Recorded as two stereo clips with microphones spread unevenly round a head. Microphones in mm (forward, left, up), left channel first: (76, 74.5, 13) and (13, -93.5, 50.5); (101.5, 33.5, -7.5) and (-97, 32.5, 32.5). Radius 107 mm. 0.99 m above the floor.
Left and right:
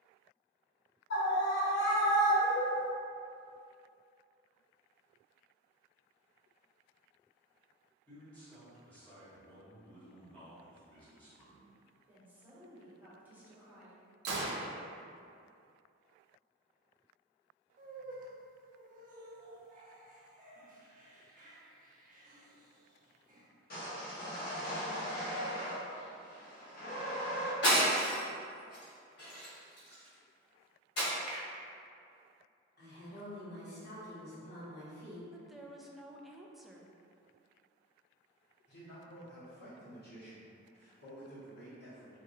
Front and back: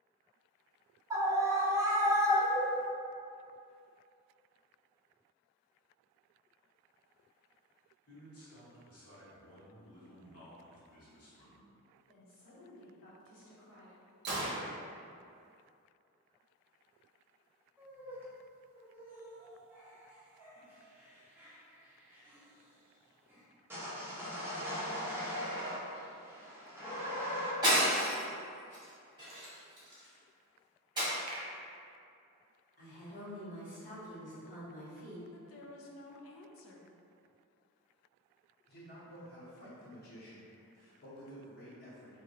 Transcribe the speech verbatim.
It stopped beside one little knot of business room. Then suddenly Baptista cried, I have only my stockings upon my feet. But there was no answer. He did not know how to fight the magician, but with a great effort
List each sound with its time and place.
1.1 s a scream: 100° left, 0.9 m
8.1 s a man speaking: 10° right, 1.6 m
12.1 s a woman speaking: 25° right, 1.2 m
14.2 s a gunshot: 130° right, 0.6 m
17.8 s laughter: 85° right, 0.9 m
23.7 s sawing: 95° left, 1.2 m
27.6 s breaking glass: 115° left, 1.8 m
31.3 s a finger snap: 170° right, 0.7 m
32.8 s a woman speaking: 45° left, 1.8 m
35.3 s a woman speaking: 20° right, 0.5 m
38.7 s a man speaking: 40° left, 1.8 m